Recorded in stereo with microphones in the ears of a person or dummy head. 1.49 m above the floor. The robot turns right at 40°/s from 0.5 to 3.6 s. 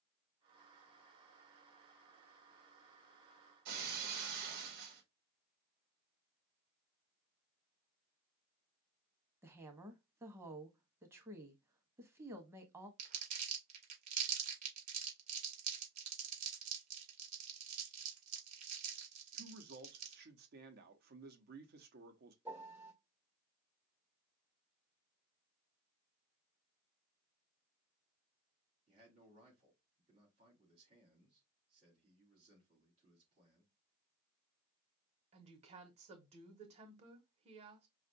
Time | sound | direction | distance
3.6 | breaking glass | 60° right (ahead or behind) | 1.5 m
9.4 | a woman speaking | 15° right (ahead or behind) | 0.9 m
13.0 | crumpling | 45° right (ahead or behind) | 1.9 m
19.3 | a man speaking | 60° right (ahead or behind) | 0.9 m
22.4 | a piano | 15° right (ahead or behind) | 2 m
28.9 | a man speaking | 35° right (ahead or behind) | 3 m
35.3 | a woman speaking | 40° right (ahead or behind) | 1.0 m